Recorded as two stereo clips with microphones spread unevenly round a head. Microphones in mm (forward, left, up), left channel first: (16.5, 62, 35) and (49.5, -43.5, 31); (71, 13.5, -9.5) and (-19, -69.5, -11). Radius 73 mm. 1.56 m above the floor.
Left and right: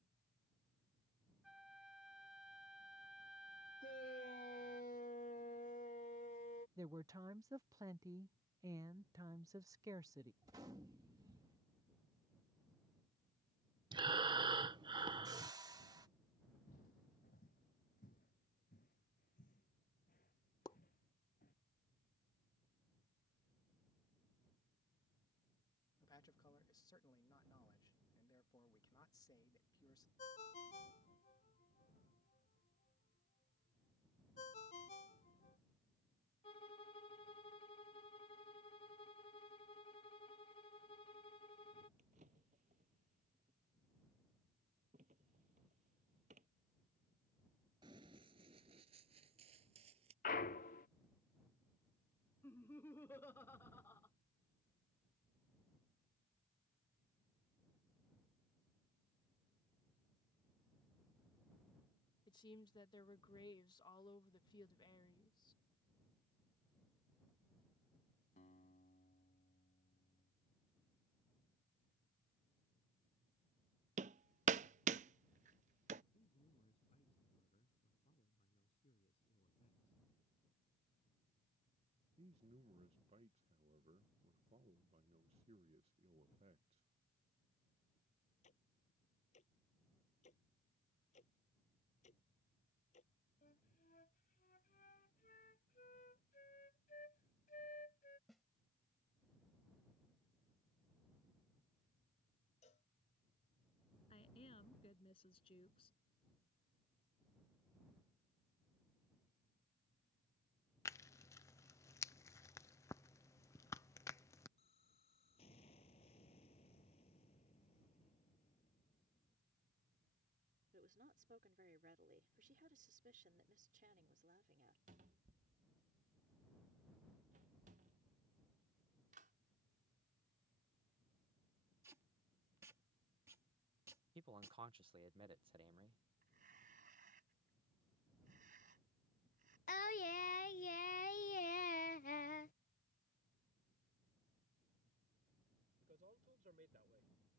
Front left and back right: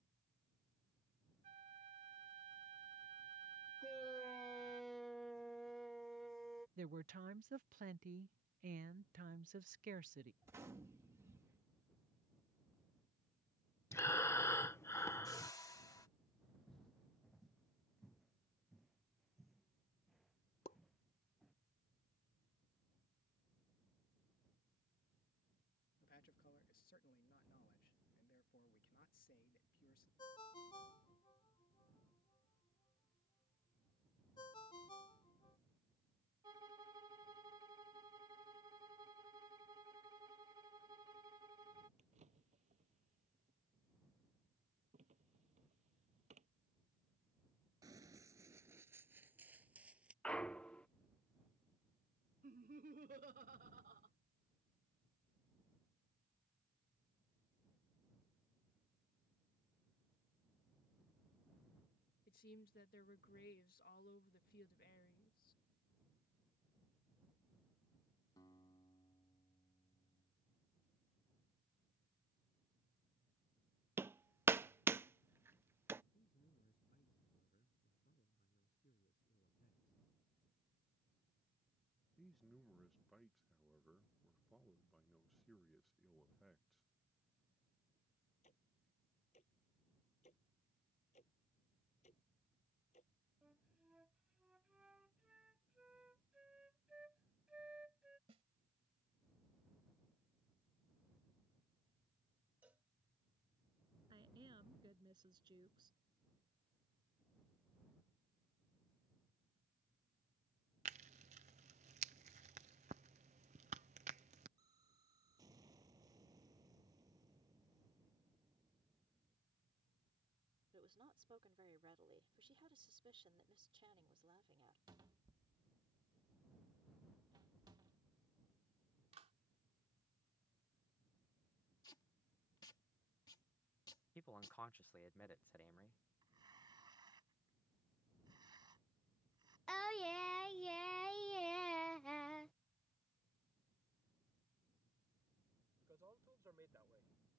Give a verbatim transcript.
There were times of plenty and times of scarcity. A patch of color is certainly not knowledge, and therefore we cannot say that pure... It seems that there were graves all over the field of Ares. These numerous items, however, were followed by no serious ill effects. These numerous bites, however, were followed by no serious ill effects. I am, good Missus Jukes. It was not spoken very readily, for she had a suspicion that Miss Channing was laughing at her. People unconsciously admit it, said Amory. Oh, yeah, yeah, yeah. Because all tubes are made that way.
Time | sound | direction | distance
1.4 | a flute | 160° right | ?
3.8 | a shout | 130° left | ?
6.8 | a woman speaking | 140° right | ?
10.4 | a gunshot | 100° right | ?
13.9 | breathing | 25° right | ?
15.2 | a whoosh | 20° right | ?
16.7 | footsteps | 130° left | ?
20.6 | a pop | 65° left | ?
26.0 | a man speaking | 50° left | ?
30.2 | a ringtone | 100° left | ?
36.4 | a violin | 160° left | ?
42.0 | a drawer | 110° right | ?
47.8 | running footsteps | 110° right | ?
50.2 | a clunk | 125° left | ?
52.4 | laughter | straight behind | ?
62.3 | a woman speaking | 55° left | ?
68.4 | a guitar | 105° left | ?
74.0 | hammering | 65° right | ?
76.1 | a man speaking | 80° left | ?
82.2 | a man speaking | 45° right | ?
88.4 | ticking | 90° left | ?
93.4 | a flute | 140° left | ?
98.3 | a snare drum | 165° right | ?
102.6 | a cowbell | 145° left | ?
104.1 | a woman speaking | 160° left | ?
110.8 | tearing paper | 175° left | ?
114.6 | an explosion | 155° left | ?
120.7 | a woman speaking | 90° right | ?
124.9 | a cupboard door | 80° right | ?
129.1 | a clap | 105° right | ?
131.8 | tape being pulled | 10° right | ?
134.2 | a man speaking | 35° right | ?
136.2 | tearing paper | 80° right | ?
139.7 | singing | 125° left | ?
145.8 | a man speaking | 70° right | ?